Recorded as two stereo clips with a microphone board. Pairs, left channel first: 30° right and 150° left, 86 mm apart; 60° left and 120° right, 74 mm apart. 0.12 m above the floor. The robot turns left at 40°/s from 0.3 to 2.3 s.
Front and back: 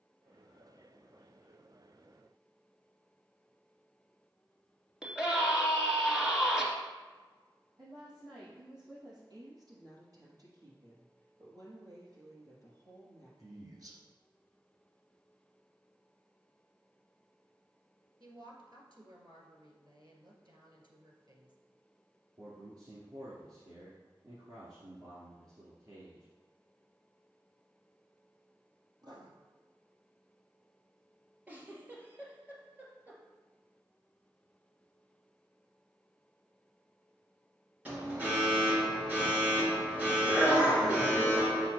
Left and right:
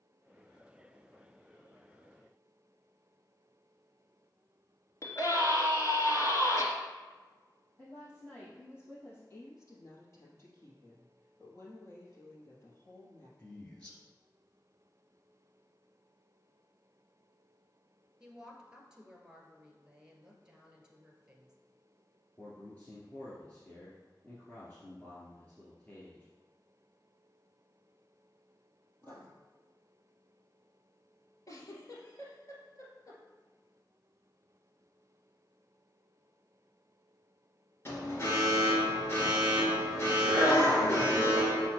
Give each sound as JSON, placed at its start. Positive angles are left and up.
{"t": 5.0, "sound": "a scream", "azimuth_deg": 70, "distance_m": 2.0}
{"t": 7.8, "sound": "a woman speaking", "azimuth_deg": 135, "distance_m": 4.0}
{"t": 9.3, "sound": "a woman speaking", "azimuth_deg": 110, "distance_m": 3.0}
{"t": 13.4, "sound": "a man speaking", "azimuth_deg": 130, "distance_m": 2.5}
{"t": 18.2, "sound": "a woman speaking", "azimuth_deg": 165, "distance_m": 1.9}
{"t": 22.4, "sound": "a man speaking", "azimuth_deg": 130, "distance_m": 2.0}
{"t": 29.0, "sound": "writing", "azimuth_deg": 120, "distance_m": 2.5}
{"t": 31.5, "sound": "a giggle", "azimuth_deg": 85, "distance_m": 2.5}
{"t": 37.9, "sound": "an alarm", "azimuth_deg": 90, "distance_m": 2.5}